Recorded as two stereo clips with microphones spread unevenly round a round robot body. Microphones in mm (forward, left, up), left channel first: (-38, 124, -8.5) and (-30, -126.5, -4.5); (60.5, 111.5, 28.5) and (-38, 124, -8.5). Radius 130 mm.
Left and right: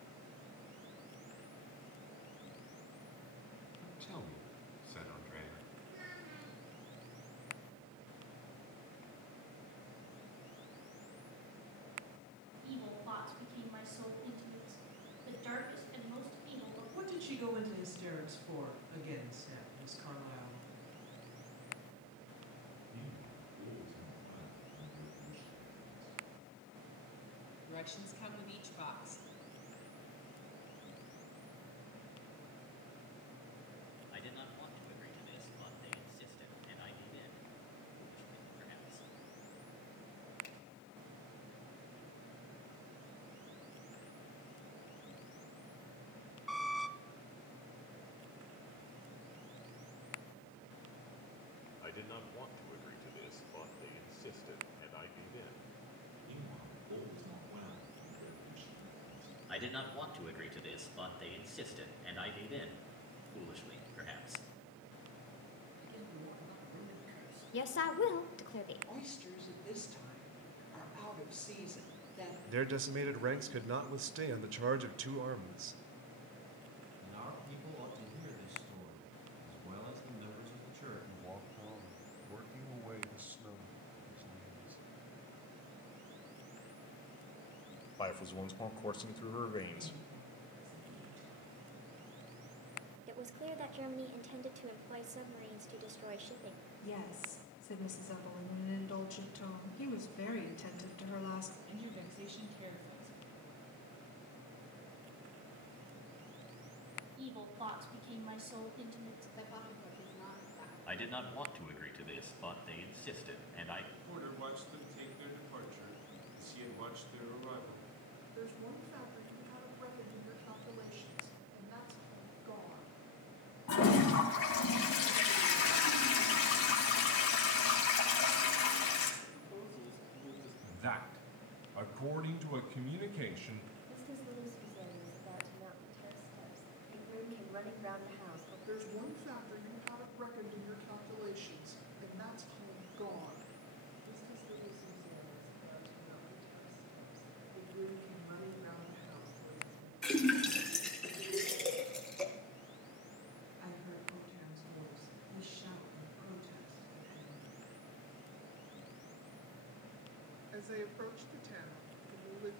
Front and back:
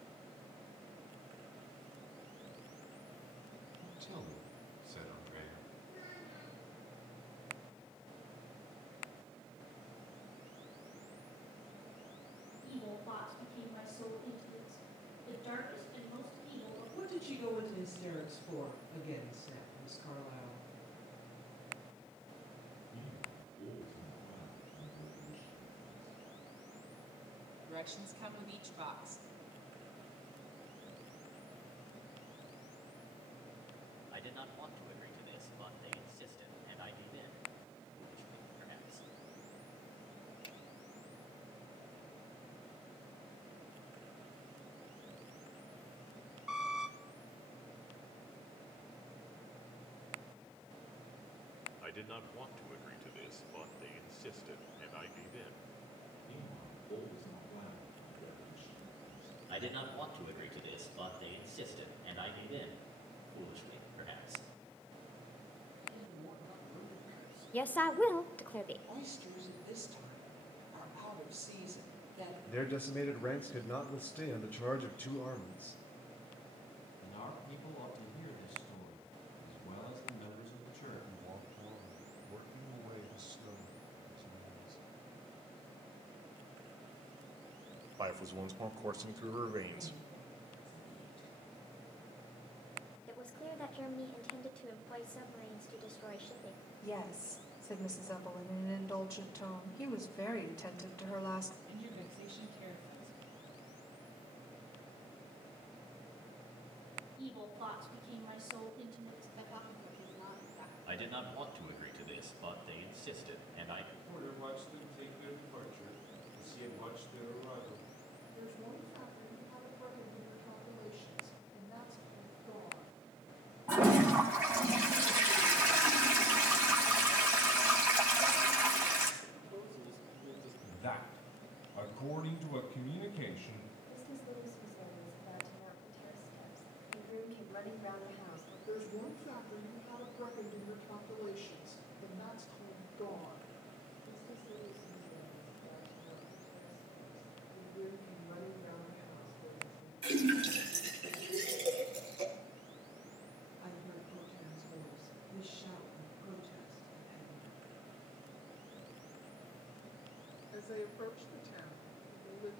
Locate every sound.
3.8 s a man speaking: 175° left, 4 m
5.8 s a child speaking: 95° right, 4.5 m
12.6 s a woman speaking: 85° right, 10 m
16.9 s a woman speaking: 85° right, 6.5 m
22.9 s a man speaking: 45° right, 6.5 m
27.7 s a woman speaking: 155° left, 3.5 m
34.1 s a man speaking: 130° left, 3 m
40.4 s a finger snap: 40° left, 1.8 m
46.5 s a squeak: straight behind, 0.6 m
51.8 s a man speaking: 135° left, 1.5 m
56.3 s a man speaking: 70° right, 8.5 m
59.5 s a man speaking: 175° right, 4.5 m
65.8 s a man speaking: 135° right, 3 m
67.5 s a woman speaking: 85° left, 1.0 m
68.9 s a woman speaking: 175° left, 7 m
72.5 s a man speaking: 100° right, 1.1 m
77.0 s a man speaking: 25° right, 3 m
81.1 s a man speaking: 170° right, 1.5 m
88.0 s a man speaking: 160° left, 1.3 m
89.8 s a woman speaking: 130° right, 8 m
93.1 s a woman speaking: 115° right, 1.0 m
96.8 s a woman speaking: 70° left, 2 m
101.7 s a woman speaking: 155° right, 4 m
107.2 s a woman speaking: 155° right, 3 m
109.4 s a woman speaking: 170° left, 7.5 m
110.9 s a man speaking: 175° left, 2.5 m
113.9 s a man speaking: 115° right, 4 m
118.3 s a woman speaking: 105° right, 4.5 m
123.7 s a toilet flushing: 115° left, 4 m
129.2 s a man speaking: 175° left, 7 m
130.6 s a man speaking: 55° right, 1.7 m
133.9 s a woman speaking: 25° right, 2.5 m
138.7 s a woman speaking: 50° right, 4.5 m
144.1 s a woman speaking: 65° right, 5.5 m
150.0 s a splash: straight behind, 2.5 m
153.6 s a woman speaking: 115° right, 8 m
160.5 s a woman speaking: 60° right, 1.3 m